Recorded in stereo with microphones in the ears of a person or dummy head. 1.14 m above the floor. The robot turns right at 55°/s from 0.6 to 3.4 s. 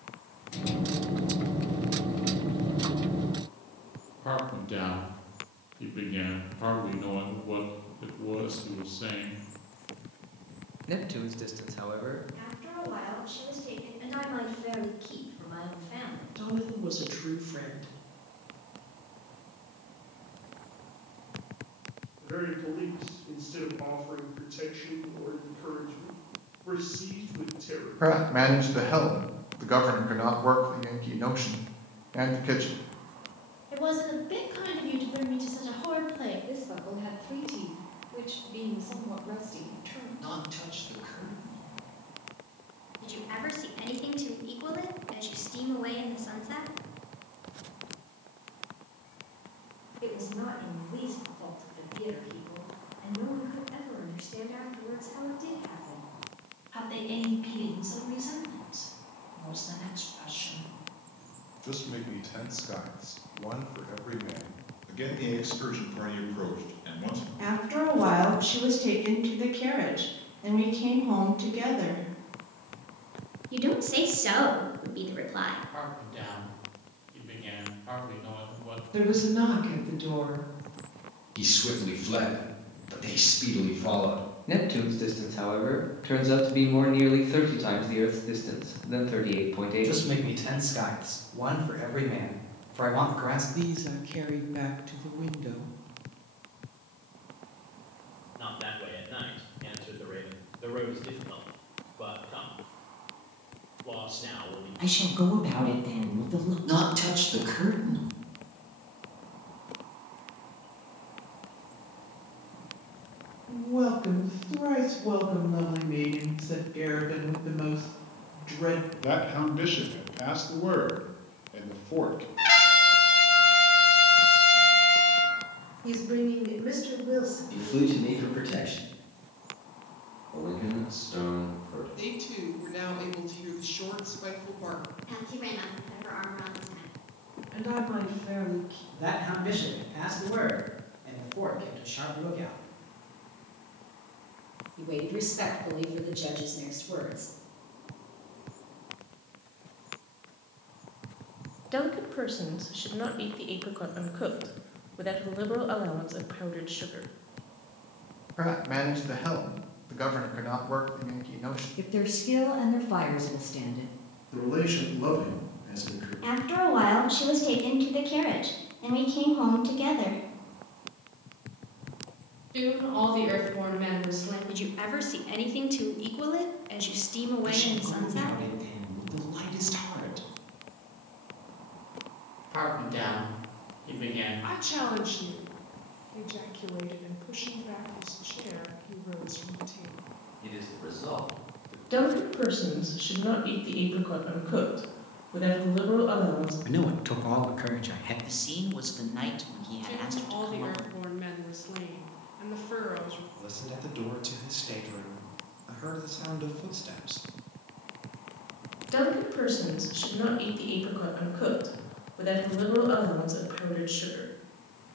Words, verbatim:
Park went down, he began, hardly knowing what it was he was saying. Neptune's distance, however... After a while, she was taken, and I might fairly keep for my own family. Jonathan was a true friend. The very police, instead of offering protection or encouragement, were seized with terror. Pratt managed the helm. The governor could not work the Yankee notion, and the kitchen. It wasn't a bit kind of you to bring me to such a hard place. This buckle had three teeth, which, being somewhat rusty, turned not touch the curtain. Did you ever see anything to equal it as you steam away in the sunset? It was not in the least the fault of the theater people, and no one could ever understand afterwards how it did happen. Had they any feelings of resentment? Was the next question. Just make me ten scythes, one for every man. Again the excursion party approached, and once more... After a while, she was taken to the carriage, and we came home together. You don't say so, would be the reply. Park went down. He began, hardly knowing what... There was a knock at the door. He swiftly fled, but they speedily followed. Neptune's distance, however, turns out to be more nearly thirty times the Earth's distance than thirty-eight point eight. Just make me ten scythes, one for every man, for I want grass. These are carried back to the window. Not that way at night, answered the raven. The road is difficult, but come. Lost now will be... I shall go about it then with the look... Not touch the curtain. Welcome, thrice welcome, lovely maiden, said Garabin with the most dreadful... That hound bishop had passed the word, and the fort... He's bringing Mister Wilson. He flew to me for protection. A Lincoln, a stone, for... They, too, were now able to hear the short, spiteful bark. Patsy ran up and put her arm around his neck. And I might fairly keep... That hound bishop had passed the word, and the fort kept a sharp lookout. He waited respectfully for the judge's next words. Delicate persons should not eat the apricot uncooked, without a liberal allowance of powdered sugar. Pratt managed the helm. The governor could not work the Yankee notion. If their skill and their fires will stand it. The relation loving has increased. After a while, she was taken to the carriage, and we came home together. Soon all the earthborn men were slain. Did you ever see anything to equal it as you steam away in the sunset? It then with the lightest heart. Park went down. He began. I challenge you, he ejaculated, and pushing back his chair, he rose from the table. It is the result. Delicate persons should not eat the apricot uncooked, without a liberal allowance. I know it took all the courage I had. The scene was the night when he had asked her to all the earthborn men were slain. And the furrows listened at the door to his stateroom. I heard the sound of footsteps. Delicate persons should not eat the apricot uncooked, without a liberal allowance of powdered sugar.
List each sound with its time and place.
4.2 s a man speaking: 25° left (ahead or behind), 0.5 m
10.9 s a man speaking: 60° right (ahead or behind), 0.5 m
12.3 s a woman speaking: 40° right (ahead or behind), 1.3 m
14.0 s a woman speaking: 60° left (ahead or behind), 1.3 m
16.4 s a woman speaking: 60° right (ahead or behind), 1.4 m
22.2 s a man speaking: centre (ahead or behind), 1.9 m
28.0 s a man speaking: 5° right (ahead or behind), 0.6 m
33.7 s a woman speaking: 40° left (ahead or behind), 0.9 m
36.5 s a woman speaking: 20° right (ahead or behind), 2 m
40.2 s a woman speaking: centre (ahead or behind), 2 m
43.0 s a woman speaking: 60° left (ahead or behind), 0.8 m
50.0 s a woman speaking: 45° left (ahead or behind), 1.4 m
56.7 s a woman speaking: 5° left (ahead or behind), 1.8 m
61.6 s a man speaking: 20° left (ahead or behind), 0.6 m
64.9 s a man speaking: 50° left (ahead or behind), 0.8 m
67.4 s a woman speaking: 10° right (ahead or behind), 1.0 m
73.5 s a woman speaking: 40° right (ahead or behind), 0.6 m
75.7 s a man speaking: 5° right (ahead or behind), 1.7 m
78.9 s a woman speaking: 30° right (ahead or behind), 1.7 m
81.4 s a man speaking: 25° left (ahead or behind), 1.4 m
84.5 s a man speaking: 15° left (ahead or behind), 0.8 m
89.8 s a man speaking: 20° right (ahead or behind), 0.8 m
93.5 s a woman speaking: 35° right (ahead or behind), 0.5 m
98.4 s a man speaking: 15° right (ahead or behind), 2.5 m
104.8 s a woman speaking: 5° left (ahead or behind), 1.1 m
106.7 s a woman speaking: 70° right (ahead or behind), 1.7 m
113.5 s a woman speaking: 20° left (ahead or behind), 0.8 m
118.9 s a man speaking: 30° left (ahead or behind), 0.7 m
122.4 s a trumpet: 55° left (ahead or behind), 0.8 m
125.8 s a woman speaking: 35° right (ahead or behind), 0.9 m
127.5 s a man speaking: 45° left (ahead or behind), 1.1 m
130.3 s a man speaking: 30° left (ahead or behind), 1.9 m
132.0 s a woman speaking: 30° left (ahead or behind), 0.9 m
135.1 s a woman speaking: 10° left (ahead or behind), 1.5 m
137.5 s a woman speaking: 20° right (ahead or behind), 1.7 m
138.9 s a man speaking: 50° right (ahead or behind), 1.1 m
144.8 s a woman speaking: 70° right (ahead or behind), 1.5 m
151.7 s a woman speaking: 5° left (ahead or behind), 0.5 m
158.4 s a man speaking: 10° left (ahead or behind), 0.5 m
161.8 s a woman speaking: 75° left (ahead or behind), 0.6 m
164.3 s a man speaking: 85° left, 1.3 m
166.2 s a woman speaking: 30° left (ahead or behind), 0.9 m
172.5 s a woman speaking: 60° right (ahead or behind), 2 m
174.5 s a woman speaking: 30° left (ahead or behind), 0.5 m
177.4 s a woman speaking: 80° right, 1.0 m
182.5 s a man speaking: 75° left (ahead or behind), 1.3 m
184.4 s a woman speaking: 45° left (ahead or behind), 0.7 m
190.4 s a man speaking: 5° left (ahead or behind), 1.9 m
191.9 s a woman speaking: 25° left (ahead or behind), 1.2 m
196.7 s a man speaking: 50° left (ahead or behind), 0.5 m
198.2 s a man speaking: centre (ahead or behind), 0.6 m
199.8 s a woman speaking: 35° left (ahead or behind), 0.6 m
203.4 s a man speaking: 30° right (ahead or behind), 0.9 m
208.9 s a woman speaking: 90° left, 1.2 m